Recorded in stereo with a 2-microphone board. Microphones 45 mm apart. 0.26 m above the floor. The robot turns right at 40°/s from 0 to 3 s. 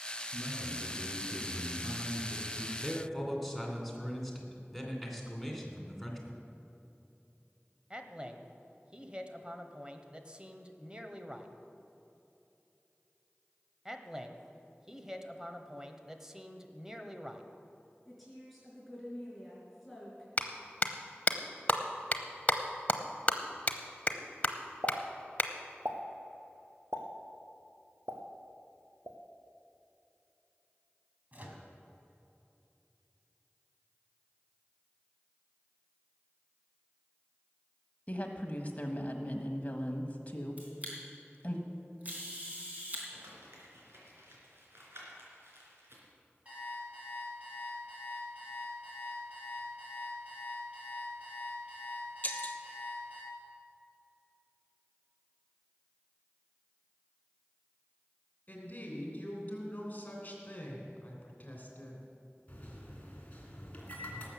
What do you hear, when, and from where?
0.3 s a man speaking: 155° right, 4 m; by 2.7 s 60° right, 4 m
2.8 s a man speaking: 5° left (ahead or behind), 2.5 m; by 6.4 s centre (ahead or behind), 2.5 m
7.9 s a man speaking: 25° right (ahead or behind), 1.0 m
13.8 s a man speaking: 10° right (ahead or behind), 0.9 m
18.1 s a woman speaking: 5° left (ahead or behind), 4 m
20.4 s a clap: 30° left (ahead or behind), 0.8 m
24.8 s a pop: 80° right, 1.9 m
31.3 s a microwave: 35° right (ahead or behind), 2 m
38.1 s a woman speaking: 35° left (ahead or behind), 1.4 m
40.6 s a camera shutter: 35° right (ahead or behind), 3 m
43.1 s crumpling: 65° right (ahead or behind), 3.5 m
46.5 s an alarm clock: 30° right (ahead or behind), 4 m
52.2 s breaking glass: 35° left (ahead or behind), 1.1 m
58.5 s a woman speaking: 35° left (ahead or behind), 3 m
62.5 s a microwave: 30° left (ahead or behind), 2.5 m